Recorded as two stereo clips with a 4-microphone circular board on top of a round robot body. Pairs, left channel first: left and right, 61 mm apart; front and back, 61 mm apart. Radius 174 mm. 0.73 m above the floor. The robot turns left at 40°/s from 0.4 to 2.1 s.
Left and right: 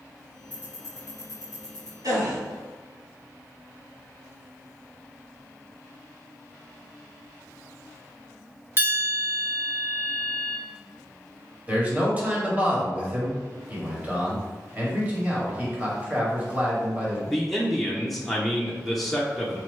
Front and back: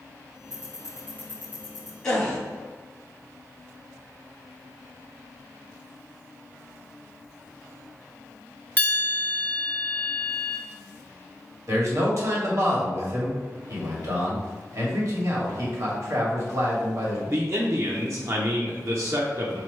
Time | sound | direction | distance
0.5 | ticking | 160° left | 0.5 m
2.0 | a gasp | 80° right | 1.8 m
8.8 | a bell | 60° right | 1.1 m
11.7 | a man speaking | 155° right | 1.9 m
17.3 | a man speaking | straight behind | 0.9 m